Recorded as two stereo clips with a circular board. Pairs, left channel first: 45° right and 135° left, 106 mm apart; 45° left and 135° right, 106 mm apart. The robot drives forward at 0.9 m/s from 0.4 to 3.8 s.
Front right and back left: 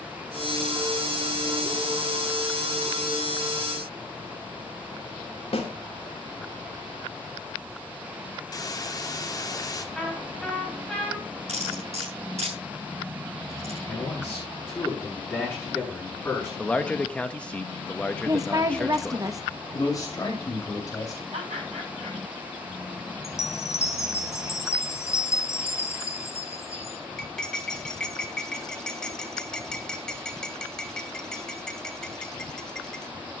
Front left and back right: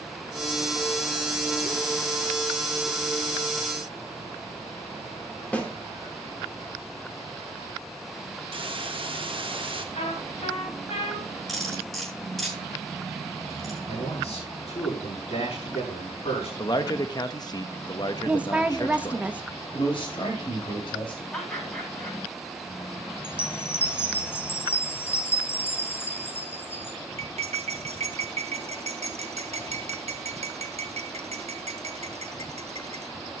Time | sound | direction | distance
5.5 | a snare drum | 30° right | 2.5 m
8.5 | a hiss | 100° right | 1.4 m
9.9 | a trumpet | 40° left | 4 m
11.5 | cutlery clinking | 135° left | 7 m
13.9 | a man speaking | 25° left | 7 m
16.6 | a man speaking | 30° left | 1.0 m
18.3 | a woman speaking | 155° left | 1.1 m
19.7 | a man speaking | 10° left | 5 m
21.3 | laughter | 125° left | 8 m
23.2 | a chime | 5° right | 1.2 m
27.2 | cutlery clinking | 130° right | 1.0 m